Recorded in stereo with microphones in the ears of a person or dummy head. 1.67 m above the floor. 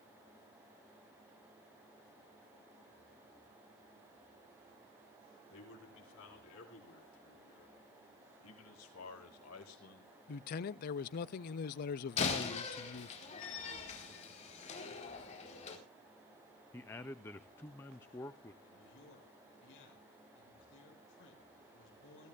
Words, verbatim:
They were to be found everywhere, even as far as Iceland. Lieutenant, there was nothing in those letters of value to you. He added that if two men's work would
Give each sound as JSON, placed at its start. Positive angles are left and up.
{"t": 5.5, "sound": "a man speaking", "side_deg": 75, "distance_m": 5.5}
{"t": 10.3, "sound": "a man speaking", "side_deg": 50, "distance_m": 0.5}
{"t": 12.2, "sound": "a door slam", "side_deg": 40, "distance_m": 4.5}
{"t": 16.7, "sound": "a man speaking", "side_deg": 10, "distance_m": 0.5}
{"t": 18.6, "sound": "a man speaking", "side_deg": 65, "distance_m": 7.0}